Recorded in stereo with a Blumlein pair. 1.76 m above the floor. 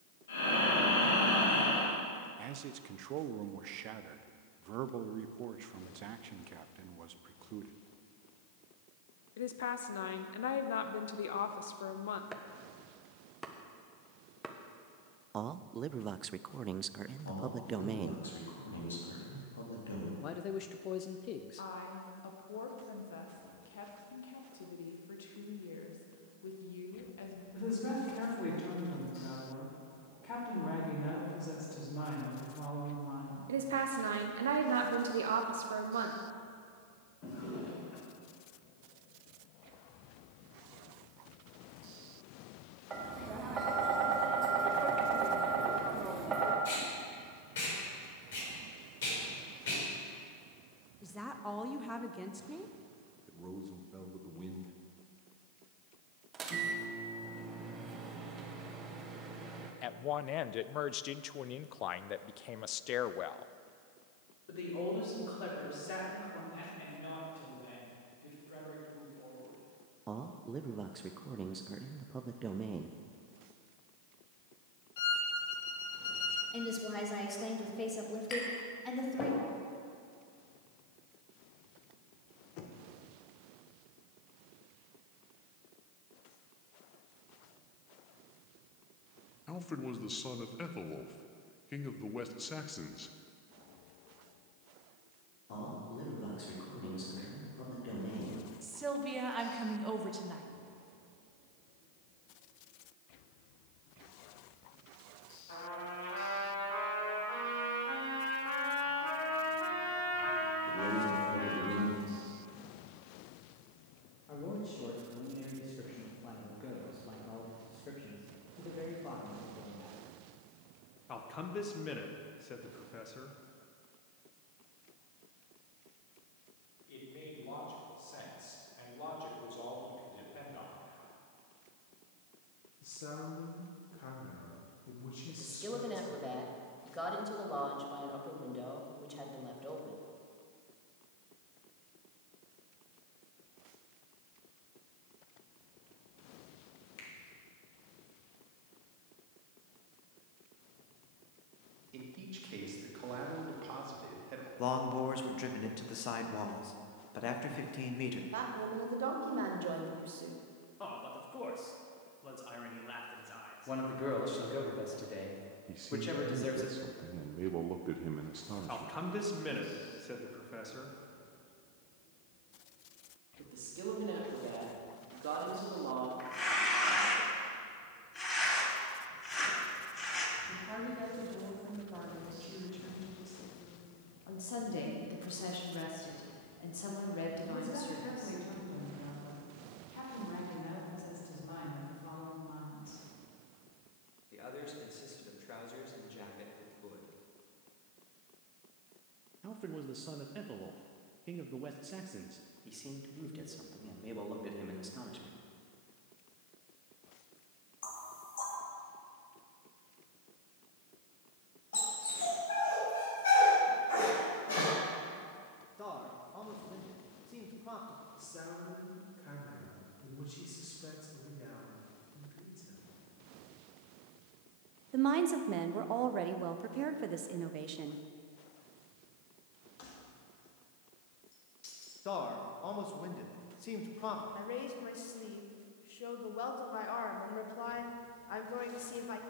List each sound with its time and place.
0.3 s breathing: 70° left, 3 m
2.4 s a man speaking: 40° right, 0.8 m
9.4 s a woman speaking: 60° left, 0.8 m
12.3 s chopping: straight ahead, 1.4 m
15.3 s a man speaking: 25° right, 0.5 m
17.2 s a man speaking: 70° left, 2.5 m
20.2 s a man speaking: 35° left, 0.7 m
21.6 s a woman speaking: 65° left, 1.8 m
27.5 s a woman speaking: 45° left, 4.5 m
33.5 s a woman speaking: 65° right, 1.0 m
37.2 s a drawer: 45° left, 4.5 m
42.9 s tapping: 20° right, 2.5 m
46.6 s tape being pulled: 60° left, 5 m
51.0 s a woman speaking: straight ahead, 0.9 m
53.3 s a man speaking: 15° right, 1.4 m
56.3 s a microwave: 20° right, 2 m
59.8 s a man speaking: 35° left, 0.5 m
64.5 s a woman speaking: 55° left, 5 m
66.5 s a man speaking: 70° left, 6 m
70.1 s a man speaking: 20° right, 0.8 m
75.0 s a violin: 55° left, 1.4 m
76.5 s a woman speaking: 15° left, 2.5 m
78.3 s tapping: 30° left, 5.5 m
82.6 s knocking: 45° left, 1.5 m
89.5 s a man speaking: 15° left, 1.1 m
95.5 s a man speaking: 55° left, 4.5 m
98.6 s a woman speaking: 15° right, 1.7 m
105.5 s a trumpet: 65° left, 5.5 m
110.7 s a man speaking: 40° left, 5.5 m
114.3 s a man speaking: 35° left, 2.5 m
121.1 s a man speaking: 30° left, 1.4 m
126.9 s a man speaking: 55° left, 4.5 m
132.8 s a man speaking: 55° left, 2 m
135.3 s a woman speaking: straight ahead, 3.5 m
147.0 s a finger snap: 55° left, 3 m
151.9 s a man speaking: 40° right, 2.5 m
154.6 s a man speaking: 45° left, 1.6 m
158.3 s a woman speaking: 60° right, 1.9 m
160.8 s a man speaking: 25° left, 2.5 m
163.7 s a man speaking: 40° left, 3.5 m
165.7 s a man speaking: 40° right, 0.8 m
168.7 s a man speaking: 5° left, 2.5 m
173.4 s a woman speaking: 60° right, 2.5 m
176.2 s tearing paper: 15° left, 4.5 m
180.5 s a woman speaking: 5° right, 3 m
184.3 s a woman speaking: 60° left, 2 m
187.4 s a woman speaking: 65° left, 4.5 m
194.3 s a man speaking: 45° left, 3 m
199.4 s a man speaking: 25° right, 1.0 m
202.7 s a man speaking: straight ahead, 3 m
207.8 s knocking: 60° left, 2.5 m
211.7 s a dog barking: 70° left, 5 m
215.8 s a man speaking: 15° left, 2.5 m
218.2 s a man speaking: 45° left, 4.5 m
224.9 s a woman speaking: 40° right, 1.1 m
229.8 s keys jangling: 50° left, 2.5 m
232.1 s a man speaking: 40° left, 1.9 m
234.3 s a woman speaking: 55° left, 1.5 m